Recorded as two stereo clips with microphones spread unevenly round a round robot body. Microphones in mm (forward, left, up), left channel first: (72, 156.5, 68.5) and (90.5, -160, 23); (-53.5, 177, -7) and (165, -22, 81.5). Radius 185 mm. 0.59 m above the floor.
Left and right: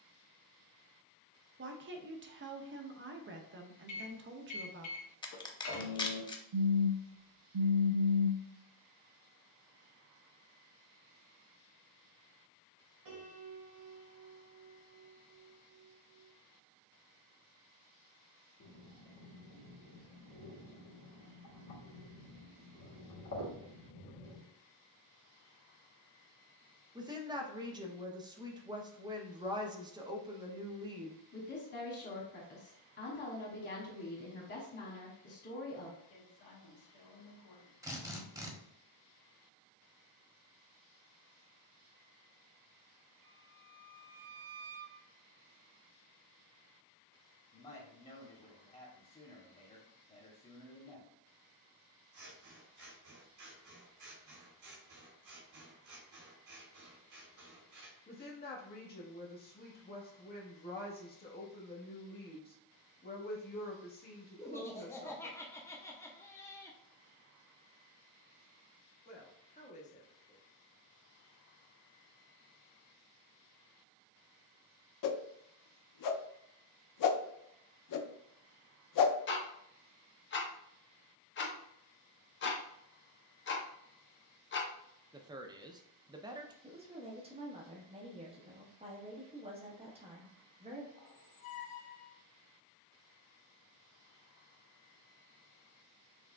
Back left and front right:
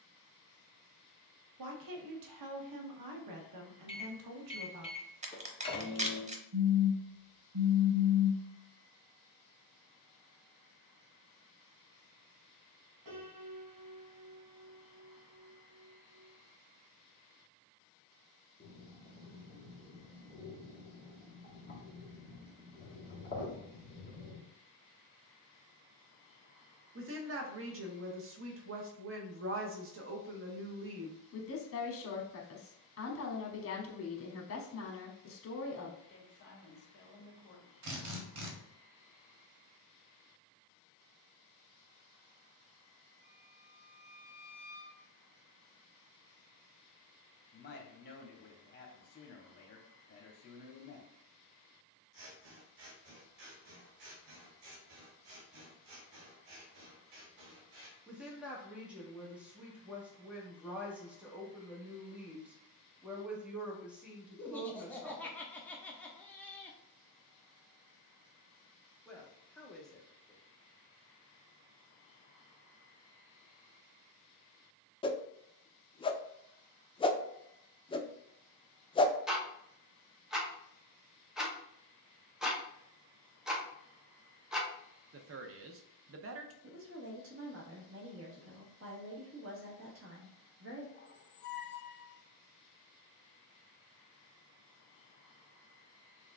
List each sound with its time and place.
1.6 s a woman speaking: 55° right, 0.9 m
3.9 s a microwave: 95° left, 1.3 m
5.2 s a crack: 20° left, 0.8 m
6.5 s a phone buzzing: 70° right, 0.5 m
13.1 s a piano: 100° right, 2.5 m
18.6 s breathing: 115° left, 1.5 m
23.4 s knocking: 55° right, 2 m
26.9 s a woman speaking: 60° right, 0.8 m
31.3 s a woman speaking: 155° left, 1.1 m
36.0 s a woman speaking: 110° left, 1.9 m
37.8 s a drill: 15° right, 1.3 m
43.2 s a violin: 70° right, 2.5 m
47.5 s a man speaking: 170° left, 1.0 m
52.1 s scissors: 60° right, 1.6 m
58.1 s a woman speaking: 90° left, 1.2 m
64.4 s laughter: straight behind, 0.8 m
69.0 s a woman speaking: 140° left, 1.0 m
75.0 s a whoosh: 80° left, 0.6 m
79.3 s ticking: 80° left, 1.0 m
85.1 s a man speaking: 55° right, 0.6 m
86.6 s a woman speaking: 70° right, 1.3 m
91.0 s a squeak: 75° left, 0.7 m